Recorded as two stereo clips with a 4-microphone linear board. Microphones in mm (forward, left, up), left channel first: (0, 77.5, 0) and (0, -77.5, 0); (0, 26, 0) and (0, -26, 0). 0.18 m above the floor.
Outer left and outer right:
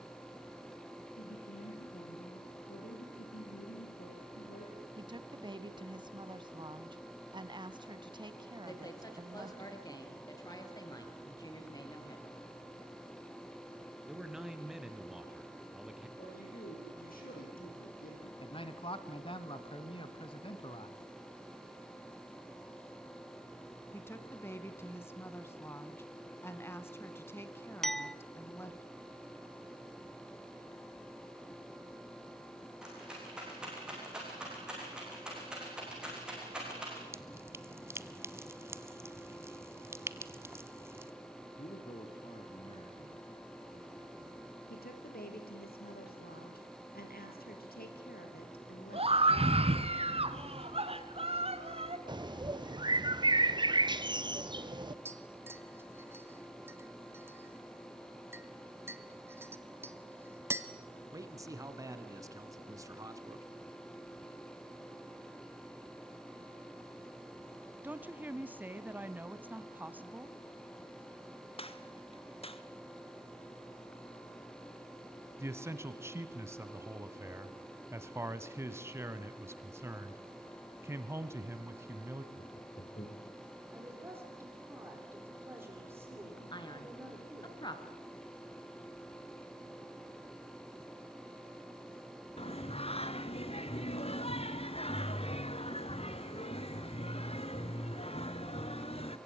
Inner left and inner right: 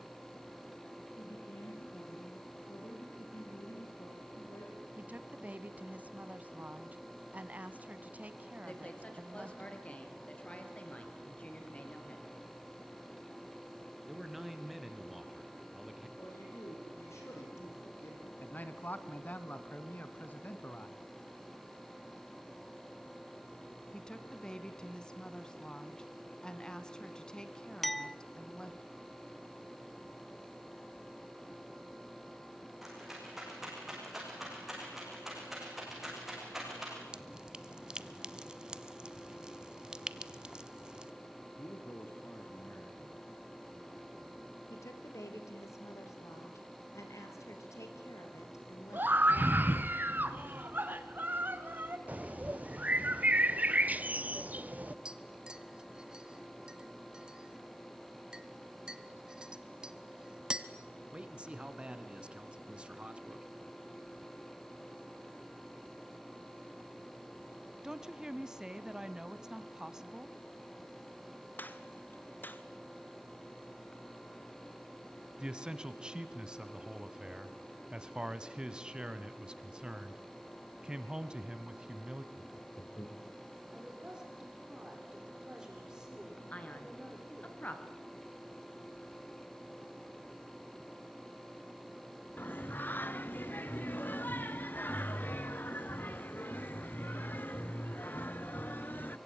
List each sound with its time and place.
1.2 s a woman speaking: 60° left (ahead or behind), 6 m
5.0 s a woman speaking: 30° right (ahead or behind), 1.3 m
8.7 s a woman speaking: 20° left (ahead or behind), 4 m
14.1 s a man speaking: 5° right (ahead or behind), 2.5 m
16.2 s a man speaking: 65° left (ahead or behind), 9 m
18.4 s a man speaking: 35° left (ahead or behind), 1.8 m
23.9 s a woman speaking: 15° left (ahead or behind), 1.6 m
27.8 s a clink: centre (ahead or behind), 0.7 m
32.8 s a rattle: 5° right (ahead or behind), 9.5 m
37.1 s dripping: 15° right (ahead or behind), 1.1 m
41.6 s a man speaking: 40° left (ahead or behind), 3 m
44.7 s a woman speaking: 70° left (ahead or behind), 4.5 m
48.9 s a scream: 35° right (ahead or behind), 1.9 m
52.1 s a bird: 30° right (ahead or behind), 0.9 m
55.0 s tapping: 15° right (ahead or behind), 1.3 m
61.1 s a man speaking: 20° right (ahead or behind), 1.6 m
67.8 s a woman speaking: 10° right (ahead or behind), 1.0 m
71.6 s a gunshot: 35° left (ahead or behind), 1.3 m
75.4 s a man speaking: 15° right (ahead or behind), 1.4 m
82.3 s laughter: 35° left (ahead or behind), 3.5 m
83.7 s a woman speaking: 15° right (ahead or behind), 8 m
86.5 s a man speaking: 25° left (ahead or behind), 2.5 m
92.4 s singing: 40° left (ahead or behind), 0.9 m